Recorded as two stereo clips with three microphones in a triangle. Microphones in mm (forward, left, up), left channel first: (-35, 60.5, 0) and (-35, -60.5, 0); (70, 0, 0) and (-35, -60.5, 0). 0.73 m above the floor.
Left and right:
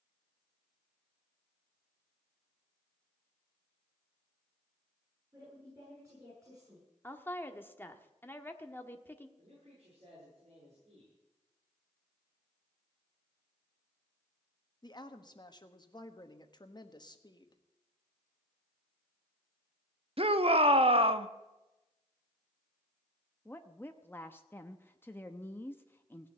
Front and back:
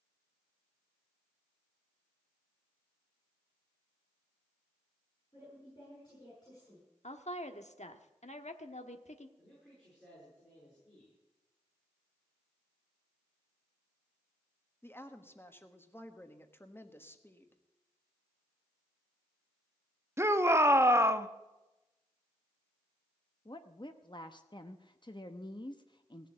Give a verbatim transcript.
Would it be better to get to sleep? I'll fire the stuff, and I reckon they'll be picking. The Atom Smasher was vibrating at tremendous speed. What whiplashed them to their knees in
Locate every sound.
5.3 s a woman speaking: 30° right, 10 m
7.0 s a woman speaking: 20° left, 1.2 m
9.4 s a man speaking: 55° right, 9.5 m
14.8 s a woman speaking: 85° left, 1.2 m
20.2 s a shout: 85° right, 0.9 m
23.4 s a woman speaking: 30° left, 0.8 m